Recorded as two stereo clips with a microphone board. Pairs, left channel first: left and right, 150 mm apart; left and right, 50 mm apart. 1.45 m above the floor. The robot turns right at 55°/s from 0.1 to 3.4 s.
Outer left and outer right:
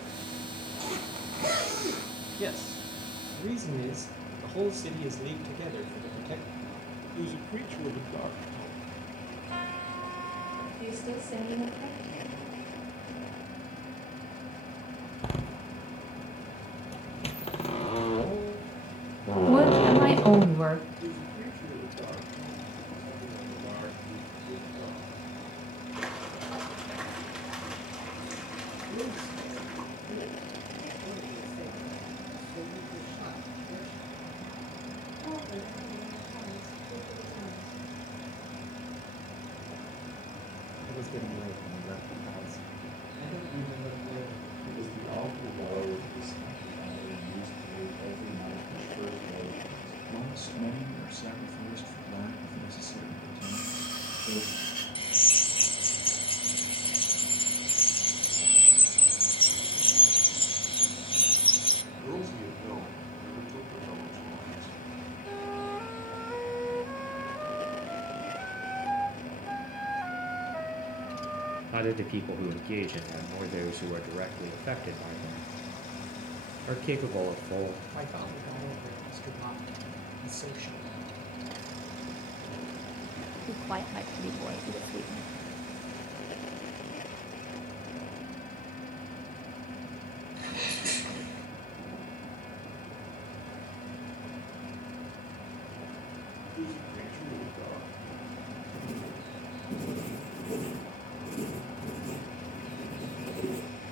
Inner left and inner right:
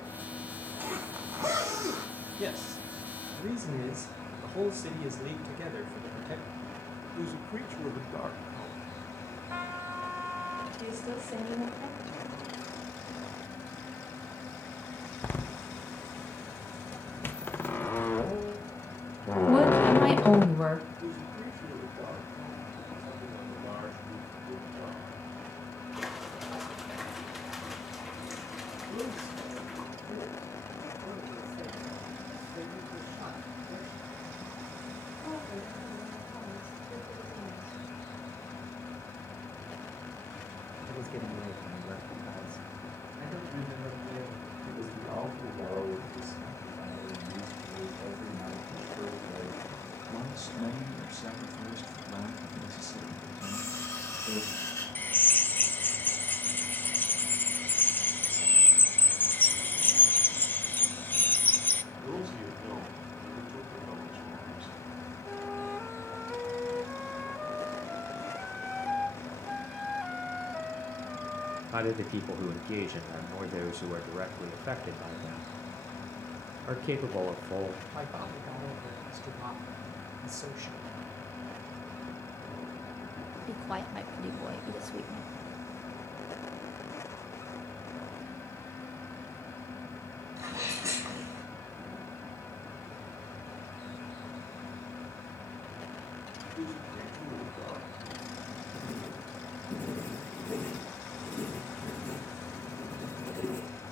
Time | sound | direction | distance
0.8 | a zipper | 145° right | 2 m
2.4 | a man speaking | 170° left | 1.8 m
7.2 | a man speaking | 50° left (ahead or behind) | 1.1 m
9.2 | a trumpet | 45° right (ahead or behind) | 1.8 m
10.8 | a woman speaking | 60° right (ahead or behind) | 5 m
15.2 | a door slam | 40° left (ahead or behind) | 0.8 m
19.5 | a woman speaking | 10° right (ahead or behind) | 2 m
21.0 | a man speaking | 80° right | 9.5 m
25.9 | a splash | 5° right (ahead or behind) | 1.6 m
28.9 | a man speaking | 85° right | 9.5 m
35.2 | a woman speaking | 40° left (ahead or behind) | 5 m
40.9 | a man speaking | 20° left (ahead or behind) | 1.7 m
43.2 | a man speaking | 60° right (ahead or behind) | 3.5 m
44.6 | a man speaking | 60° right (ahead or behind) | 7 m
50.1 | a man speaking | 80° left | 1.7 m
53.4 | cutlery clinking | 60° left (ahead or behind) | 5 m
55.0 | a drill | 35° left (ahead or behind) | 0.6 m
61.9 | a man speaking | 20° right (ahead or behind) | 4.5 m
65.2 | a flute | centre (ahead or behind) | 0.7 m
71.7 | a man speaking | 65° right (ahead or behind) | 1.0 m
77.9 | a man speaking | 75° right (ahead or behind) | 1.9 m
83.5 | a woman speaking | 10° right (ahead or behind) | 0.8 m
90.4 | a sneeze | 70° right (ahead or behind) | 8 m
96.5 | a man speaking | 85° left | 4.5 m
98.7 | writing | 40° left (ahead or behind) | 4 m